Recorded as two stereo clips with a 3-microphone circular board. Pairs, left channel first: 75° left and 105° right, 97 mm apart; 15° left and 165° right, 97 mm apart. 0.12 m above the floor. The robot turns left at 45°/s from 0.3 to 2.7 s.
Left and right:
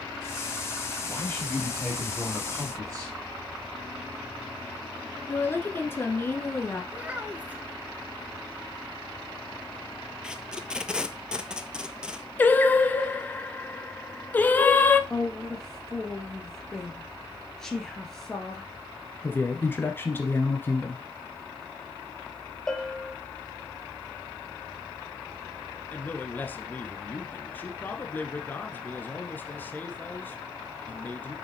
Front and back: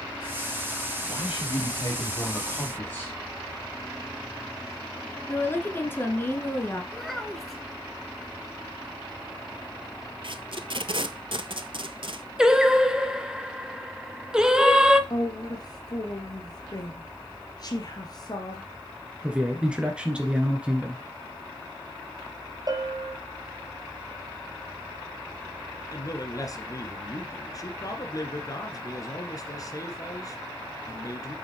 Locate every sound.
1.1 s a man speaking: 20° left, 4 m; by 3.1 s 55° right, 4 m
5.3 s a woman speaking: 45° left, 1.1 m
6.9 s a child speaking: 70° right, 0.9 m
10.2 s tape being pulled: 175° left, 0.5 m
12.4 s singing: 120° left, 0.6 m
15.1 s a woman speaking: 10° right, 1.9 m
19.2 s a man speaking: 125° left, 1.7 m
22.7 s a bell: 160° left, 1.2 m
25.9 s a man speaking: 15° left, 1.3 m